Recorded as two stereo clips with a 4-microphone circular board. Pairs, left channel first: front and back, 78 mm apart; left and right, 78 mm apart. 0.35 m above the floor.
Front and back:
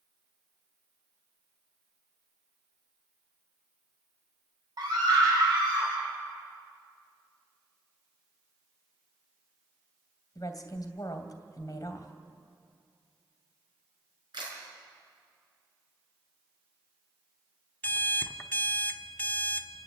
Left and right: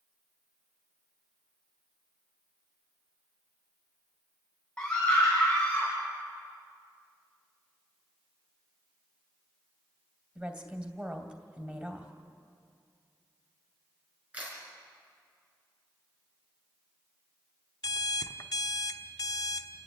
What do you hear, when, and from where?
4.8 s a scream: 170° left, 3 m
10.3 s a woman speaking: 20° right, 2.5 m
14.3 s a camera shutter: 160° right, 5 m
17.8 s an alarm clock: 70° left, 0.9 m